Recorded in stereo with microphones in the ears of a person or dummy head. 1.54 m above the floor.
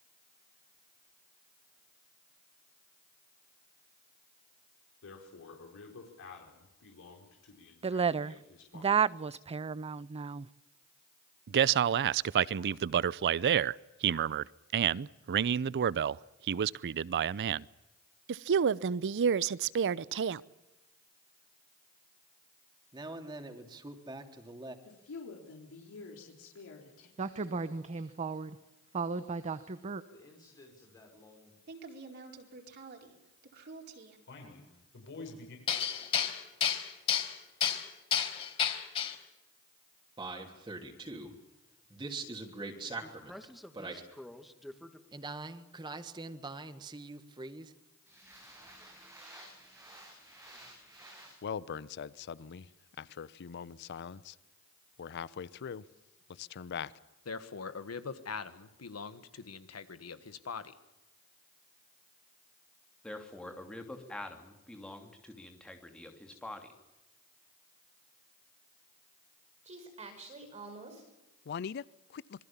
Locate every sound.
5.0 s a man speaking: 75° left (ahead or behind), 4 m
7.8 s a woman speaking: 30° right (ahead or behind), 0.5 m
11.5 s a man speaking: 65° right (ahead or behind), 0.6 m
18.3 s a woman speaking: 75° right (ahead or behind), 0.7 m
22.9 s a man speaking: 30° right (ahead or behind), 3 m
24.9 s a woman speaking: 85° left, 4 m
27.2 s a woman speaking: 35° right (ahead or behind), 1.0 m
30.1 s a man speaking: 20° left (ahead or behind), 6 m
31.7 s a woman speaking: 65° right (ahead or behind), 4.5 m
34.3 s a man speaking: 65° left (ahead or behind), 7 m
35.7 s hammering: 25° left (ahead or behind), 3.5 m
40.2 s a man speaking: 35° right (ahead or behind), 3 m
43.0 s a man speaking: 5° right (ahead or behind), 2.5 m
45.1 s a man speaking: 25° right (ahead or behind), 1.7 m
48.1 s footsteps: 15° right (ahead or behind), 5.5 m
51.4 s a man speaking: 65° left (ahead or behind), 1.0 m
57.2 s a man speaking: 85° left, 1.7 m
63.0 s a man speaking: 5° left (ahead or behind), 3 m
69.7 s a woman speaking: 35° right (ahead or behind), 5.5 m
71.5 s a man speaking: 55° left (ahead or behind), 0.5 m